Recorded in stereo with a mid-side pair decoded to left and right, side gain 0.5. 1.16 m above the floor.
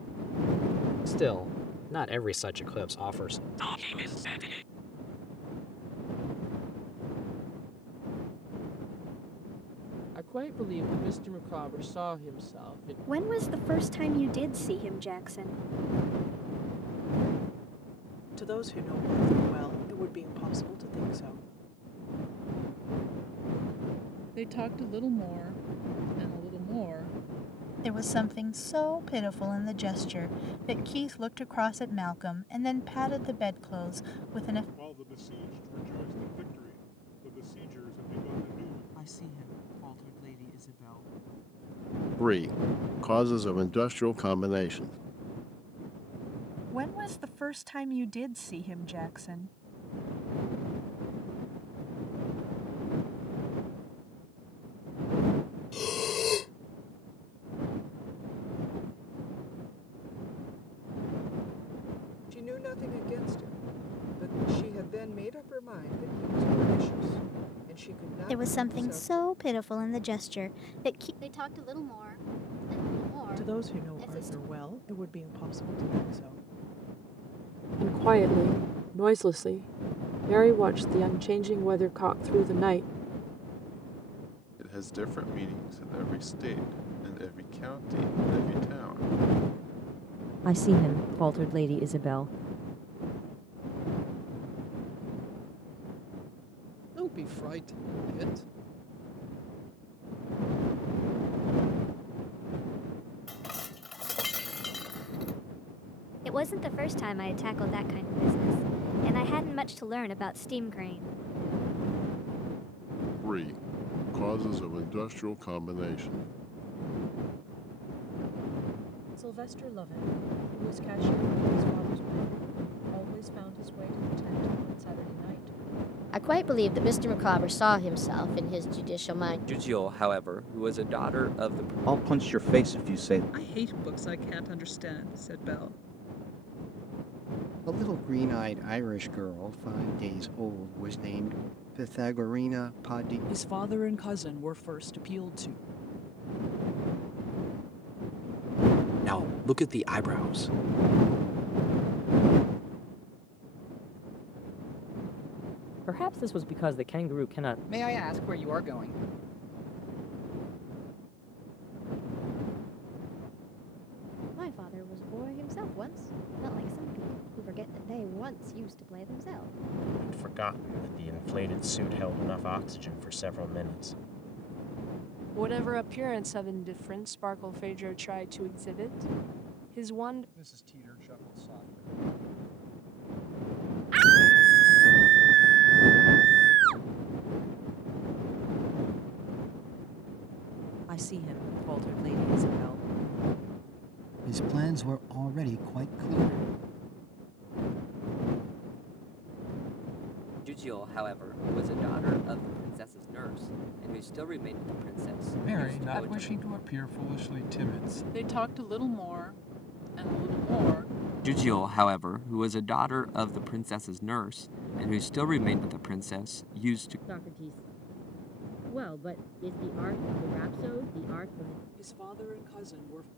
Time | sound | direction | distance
1.1 | a man speaking | 15° left | ?
3.6 | whispering | 10° left | ?
10.2 | a woman speaking | 30° right | ?
13.1 | a woman speaking | 35° right | ?
18.4 | a woman speaking | 50° left | ?
24.4 | a woman speaking | 50° right | ?
27.8 | a woman speaking | 25° left | ?
34.8 | a man speaking | 45° left | ?
39.0 | a woman speaking | 55° left | ?
42.2 | a man speaking | 10° left | ?
46.7 | a woman speaking | 25° right | ?
55.7 | breathing | 60° left | ?
62.3 | a woman speaking | 35° left | ?
68.3 | a woman speaking | 30° left | ?
71.2 | a woman speaking | 45° right | ?
73.4 | a woman speaking | 10° right | ?
77.8 | a woman speaking | 40° right | ?
84.6 | a man speaking | 20° left | ?
90.5 | a woman speaking | 35° right | ?
97.0 | a woman speaking | 40° right | ?
103.3 | dishes clattering | 25° left | ?
106.2 | a woman speaking | 20° left | ?
113.2 | a man speaking | 10° left | ?
119.2 | a woman speaking | 60° right | ?
126.1 | a woman speaking | 20° left | ?
129.5 | a man speaking | 40° right | ?
131.9 | a man speaking | 25° right | ?
133.3 | a woman speaking | 60° left | ?
137.7 | a man speaking | 45° right | ?
143.3 | a woman speaking | 45° left | ?
149.0 | a man speaking | 5° left | ?
155.9 | a man speaking | 40° left | ?
157.7 | a man speaking | 50° left | ?
164.4 | a woman speaking | 45° right | ?
170.0 | a man speaking | 35° left | ?
175.3 | a woman speaking | 55° right | ?
180.3 | a man speaking | 35° right | ?
183.9 | a scream | 70° right | ?
190.9 | a woman speaking | 65° right | ?
194.3 | a man speaking | 40° right | ?
200.5 | a man speaking | 25° right | ?
205.4 | a man speaking | 40° left | ?
208.1 | a woman speaking | 20° left | ?
211.2 | a man speaking | 25° left | ?
217.1 | a man speaking | 5° right | ?
221.8 | a woman speaking | 5° right | ?